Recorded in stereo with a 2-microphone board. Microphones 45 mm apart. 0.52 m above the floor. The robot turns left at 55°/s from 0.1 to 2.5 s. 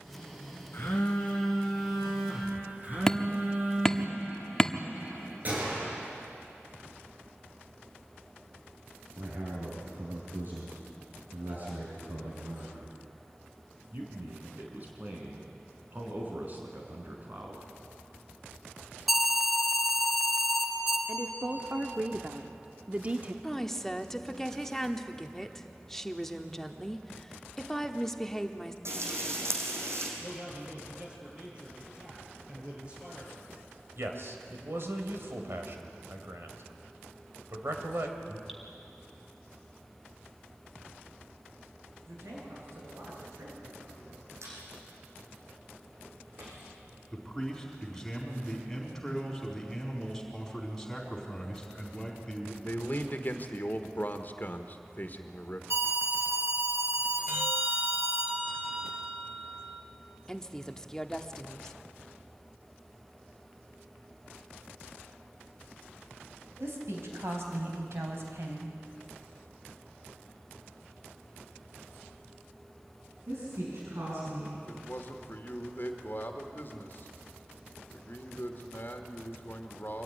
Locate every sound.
0.7 s a phone buzzing: 60° left, 4.5 m; by 4.1 s 35° right, 4.5 m
3.1 s hammering: 15° left (ahead or behind), 0.9 m
5.5 s a gunshot: 40° right (ahead or behind), 6 m
9.2 s a man speaking: 60° right (ahead or behind), 5.5 m
13.9 s a man speaking: 40° right (ahead or behind), 4.5 m
19.1 s an alarm: 5° right (ahead or behind), 3 m
21.1 s a woman speaking: 30° right (ahead or behind), 0.9 m
23.4 s a woman speaking: 10° left (ahead or behind), 1.1 m
28.9 s frying: 65° right (ahead or behind), 4 m
30.2 s a man speaking: 25° right (ahead or behind), 9.5 m
34.0 s a man speaking: 60° right (ahead or behind), 2.5 m
38.5 s dripping: 5° right (ahead or behind), 3 m
42.1 s a man speaking: 80° right, 8 m
44.4 s a squeak: 85° right, 6.5 m
47.1 s a man speaking: 5° left (ahead or behind), 4 m
52.6 s a man speaking: 45° left (ahead or behind), 1.4 m
55.7 s an alarm: 70° right (ahead or behind), 5.5 m
57.3 s a bell: 70° right (ahead or behind), 1.0 m
60.3 s a woman speaking: 15° left (ahead or behind), 1.0 m
66.6 s a woman speaking: 65° right (ahead or behind), 4 m
73.3 s a woman speaking: 70° right (ahead or behind), 6 m
74.6 s a man speaking: 50° left (ahead or behind), 1.7 m